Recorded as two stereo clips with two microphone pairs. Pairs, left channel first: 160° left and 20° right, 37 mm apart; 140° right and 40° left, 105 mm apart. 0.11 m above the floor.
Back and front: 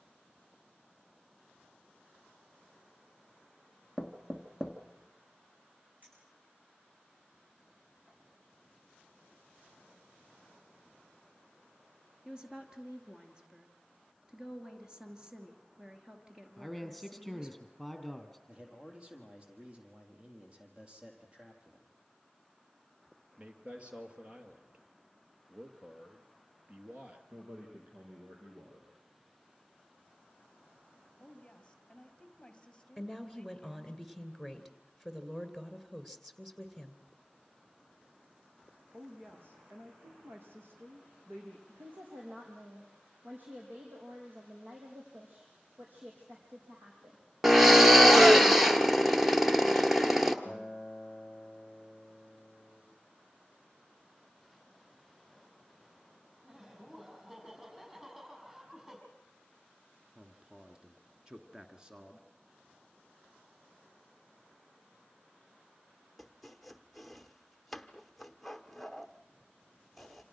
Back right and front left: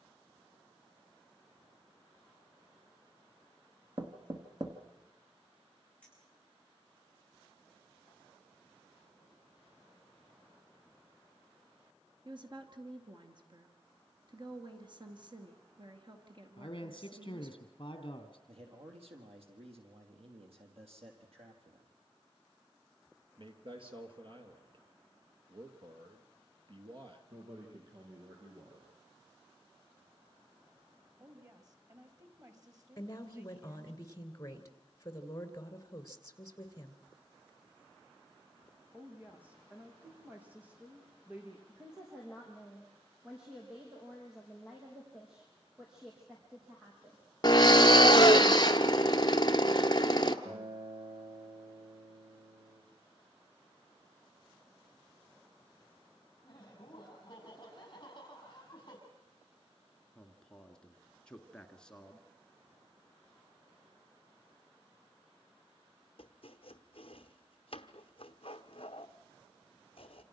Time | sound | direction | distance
4.0 | knocking | 45° left | 1.8 m
6.0 | a clink | 65° right | 7 m
12.2 | a woman speaking | 45° left | 2.5 m
16.6 | a man speaking | 110° right | 2.5 m
18.5 | a man speaking | 40° left | 4 m
23.4 | a man speaking | 30° left | 2.5 m
27.3 | a man speaking | 5° left | 5 m
31.2 | a woman speaking | 85° left | 2.5 m
33.0 | a woman speaking | 105° right | 2 m
38.9 | a woman speaking | 35° right | 6 m
41.7 | a woman speaking | 45° right | 4 m
47.4 | a drill | 105° right | 1.2 m
50.5 | a guitar | 70° left | 4 m
56.4 | laughter | 100° right | 5 m
60.1 | a man speaking | 70° right | 1.6 m
66.2 | chopping | 115° right | 1.0 m